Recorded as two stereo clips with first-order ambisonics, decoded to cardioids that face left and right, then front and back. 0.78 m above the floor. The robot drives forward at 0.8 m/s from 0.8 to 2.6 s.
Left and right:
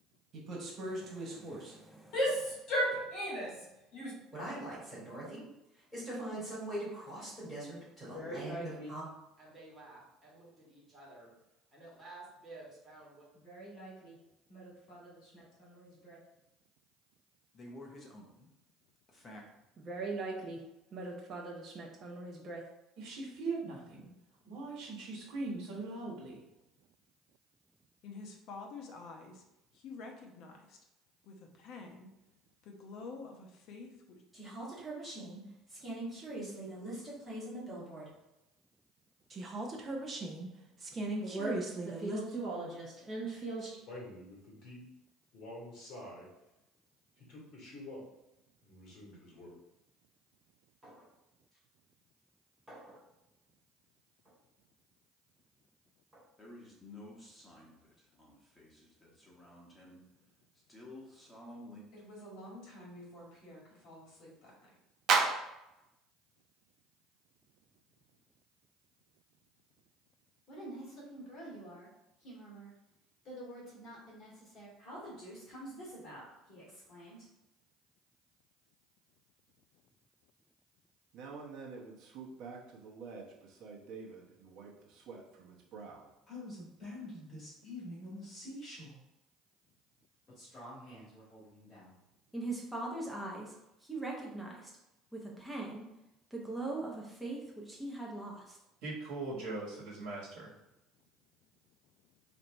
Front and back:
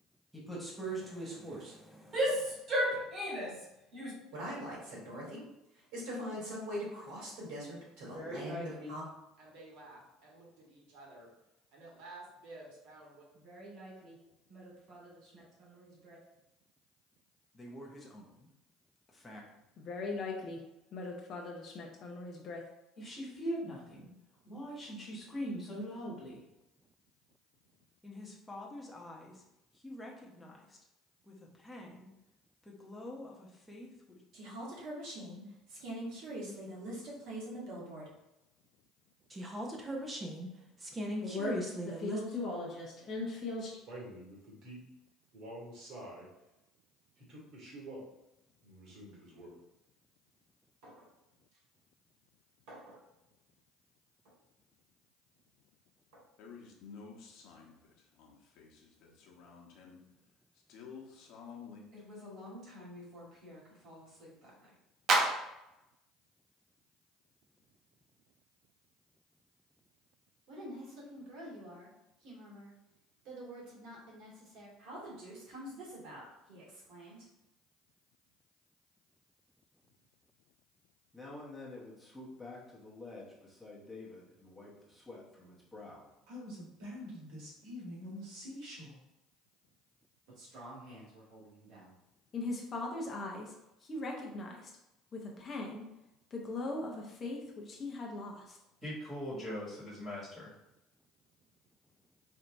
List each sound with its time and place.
0.3 s a man speaking: 85° right, 1.0 m; by 1.8 s 145° right, 1.2 m
2.1 s a shout: 125° left, 1.7 m; by 4.1 s 135° left, 1.9 m
4.3 s a man speaking: 175° left, 2.5 m
8.0 s a woman speaking: 140° left, 2.0 m
9.4 s a woman speaking: 170° right, 1.6 m
13.3 s a woman speaking: 130° left, 2 m
17.5 s a man speaking: 75° left, 0.7 m
19.8 s a woman speaking: 40° right, 0.5 m
23.0 s a woman speaking: 70° right, 1.5 m
28.0 s a woman speaking: 85° left, 0.7 m
34.3 s a woman speaking: straight behind, 1.7 m
39.3 s a woman speaking: 130° right, 0.6 m
41.2 s a woman speaking: 45° right, 1.0 m
43.9 s a man speaking: 135° left, 1.7 m
50.8 s a clink: 170° right, 2 m
56.4 s a man speaking: 15° left, 1.0 m
61.9 s a woman speaking: 130° left, 1.9 m
65.1 s a clap: 135° right, 0.6 m
70.5 s a woman speaking: 145° left, 2 m
74.8 s a woman speaking: 140° left, 1.8 m
81.1 s a man speaking: 85° right, 0.9 m
86.3 s a man speaking: 165° left, 2 m
90.3 s a man speaking: 160° left, 1.7 m
92.3 s a woman speaking: 5° left, 0.7 m
98.8 s a man speaking: 105° right, 1.3 m